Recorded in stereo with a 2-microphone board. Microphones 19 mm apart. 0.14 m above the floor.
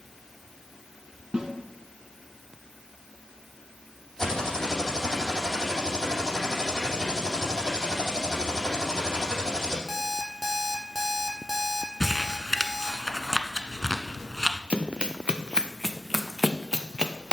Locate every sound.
1.3 s a snare drum: 30° right (ahead or behind), 1.9 m
4.2 s typing on a keyboard: 20° left (ahead or behind), 7 m
9.9 s an alarm clock: 5° left (ahead or behind), 2.5 m
12.0 s crumpling: 20° left (ahead or behind), 0.9 m
14.7 s running footsteps: 65° right (ahead or behind), 1.1 m; by 17.3 s 45° left (ahead or behind), 1.1 m